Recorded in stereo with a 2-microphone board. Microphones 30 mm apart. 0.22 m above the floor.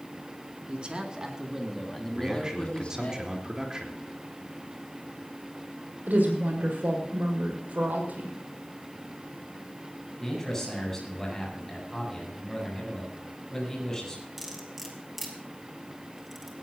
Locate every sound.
0.7 s a man speaking: 40° right (ahead or behind), 3 m; by 3.1 s 40° left (ahead or behind), 2.5 m
2.1 s a man speaking: 25° right (ahead or behind), 3.5 m
6.1 s a woman speaking: 75° right (ahead or behind), 6 m
10.2 s a man speaking: 10° left (ahead or behind), 7.5 m
14.4 s cutlery clinking: 5° right (ahead or behind), 3 m